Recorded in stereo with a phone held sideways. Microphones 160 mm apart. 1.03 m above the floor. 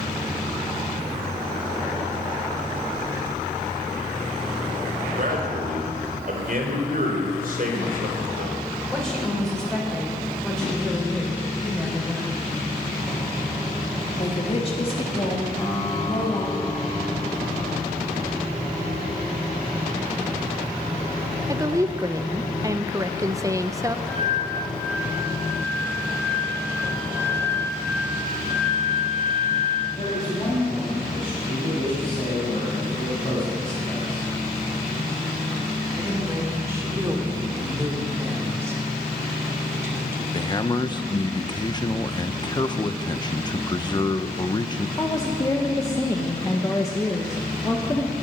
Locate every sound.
5.2 s a man speaking: 60° right (ahead or behind), 3 m
8.9 s a woman speaking: 5° left (ahead or behind), 3.5 m
14.2 s a woman speaking: 35° left (ahead or behind), 1.7 m
15.6 s a guitar: 25° left (ahead or behind), 2 m
21.5 s a woman speaking: 20° right (ahead or behind), 0.5 m
24.1 s a flute: 10° left (ahead or behind), 7.5 m
29.9 s a man speaking: 35° left (ahead or behind), 6.5 m
36.0 s a woman speaking: 15° right (ahead or behind), 2.5 m
40.3 s a man speaking: 25° left (ahead or behind), 0.6 m
45.0 s a woman speaking: 20° left (ahead or behind), 1.1 m